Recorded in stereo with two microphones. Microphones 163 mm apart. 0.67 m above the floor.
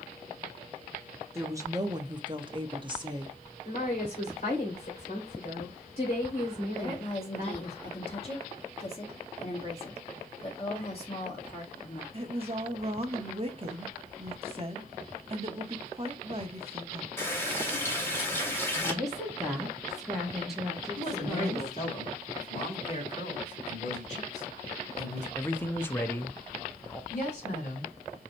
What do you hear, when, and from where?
1.3 s a woman speaking: 15° right (ahead or behind), 0.8 m; by 3.5 s 20° right (ahead or behind), 0.8 m
3.6 s a woman speaking: 60° left (ahead or behind), 1.7 m
6.8 s a woman speaking: 35° left (ahead or behind), 1.4 m
12.1 s a woman speaking: 40° right (ahead or behind), 0.7 m
17.2 s a running tap: 15° left (ahead or behind), 1.4 m
18.8 s a woman speaking: centre (ahead or behind), 0.9 m
21.0 s a man speaking: 45° left (ahead or behind), 1.9 m
25.4 s a man speaking: 15° left (ahead or behind), 0.6 m
27.1 s a woman speaking: 50° left (ahead or behind), 2 m